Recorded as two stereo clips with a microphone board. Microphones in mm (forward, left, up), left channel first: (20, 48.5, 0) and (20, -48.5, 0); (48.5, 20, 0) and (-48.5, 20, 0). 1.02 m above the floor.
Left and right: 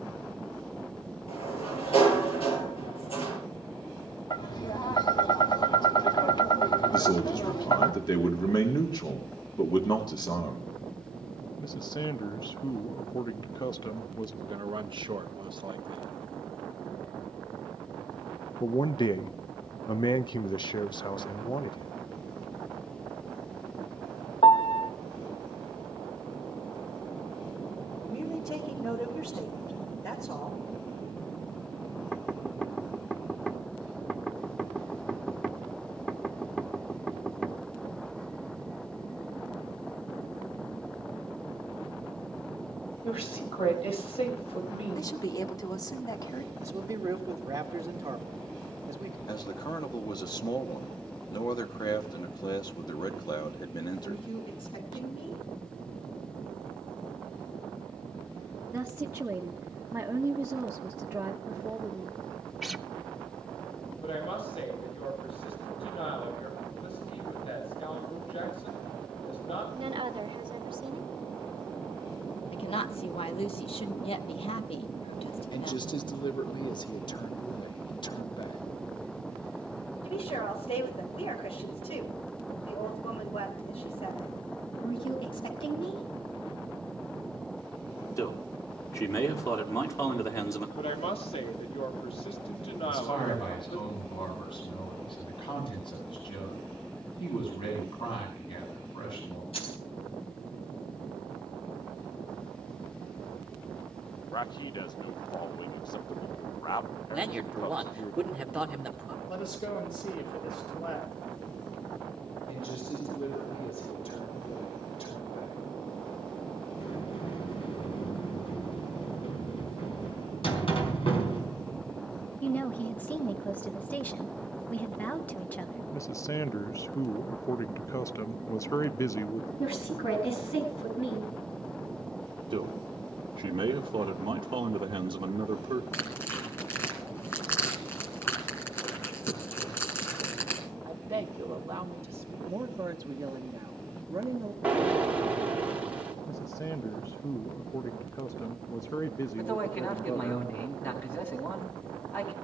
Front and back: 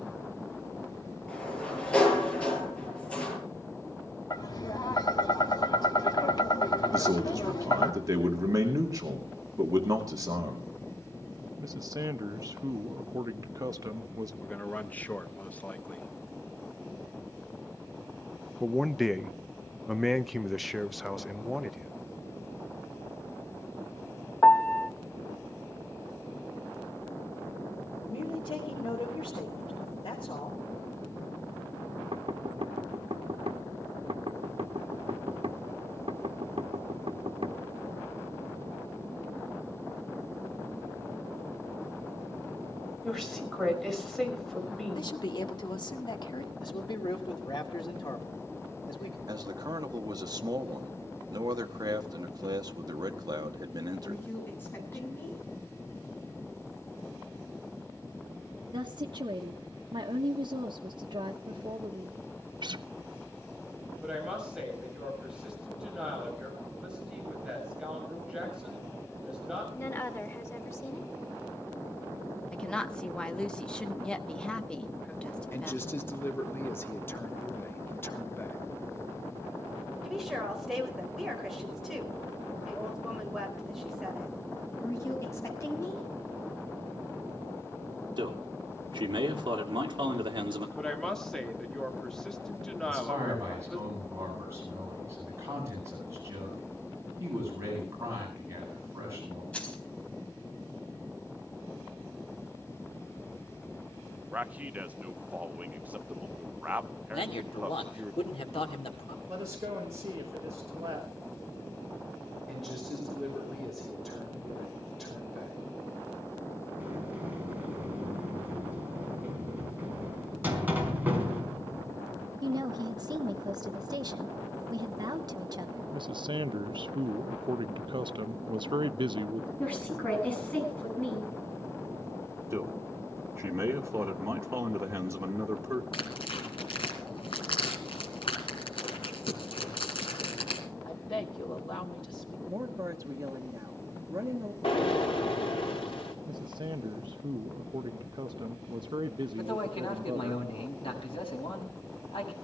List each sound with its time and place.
1.3 s a sliding door: 80° left, 8 m
4.3 s tapping: 45° left, 1.4 m
6.9 s a man speaking: 130° left, 2.5 m
11.6 s a man speaking: 130° left, 1.1 m
14.4 s a man speaking: 70° right, 1.1 m
18.6 s a man speaking: 90° left, 0.6 m
24.4 s a piano: 75° left, 0.7 m
28.1 s a man speaking: 30° left, 4 m
32.1 s knocking: 170° left, 1.8 m
43.0 s a woman speaking: 90° left, 6.5 m
45.0 s a woman speaking: 40° left, 1.8 m
46.6 s a man speaking: 35° right, 2.5 m
49.3 s a man speaking: 130° left, 1.3 m
54.0 s a woman speaking: 70° left, 8 m
58.7 s a woman speaking: 160° right, 1.1 m
62.6 s a guitar: straight behind, 0.5 m
64.0 s a woman speaking: 100° left, 7 m
69.7 s a woman speaking: 60° right, 2 m
72.5 s a woman speaking: 80° left, 1.4 m
75.5 s a man speaking: 65° left, 1.4 m
80.0 s a woman speaking: 95° left, 5 m
84.8 s a woman speaking: 60° left, 6.5 m
88.2 s a man speaking: 145° left, 3 m
90.8 s a woman speaking: 85° left, 2 m
92.8 s a man speaking: 120° left, 9 m
99.5 s keys jangling: 80° left, 4 m
104.3 s a man speaking: 110° left, 0.7 m
107.1 s a man speaking: 15° right, 2.5 m
109.3 s a man speaking: 120° left, 5 m
112.5 s a man speaking: 90° left, 5.5 m
116.8 s a sliding door: 110° left, 4 m
122.4 s a woman speaking: 155° left, 1.1 m
125.9 s a man speaking: 145° left, 0.5 m
129.6 s a woman speaking: 75° left, 8.5 m
132.5 s a man speaking: 115° right, 1.0 m
135.9 s tearing paper: 25° left, 3.5 m
140.8 s a woman speaking: 30° right, 2.5 m
142.5 s a woman speaking: 135° right, 1.0 m
144.6 s an explosion: 15° right, 3.5 m
146.2 s a man speaking: 145° left, 0.8 m
149.3 s a man speaking: 25° left, 6 m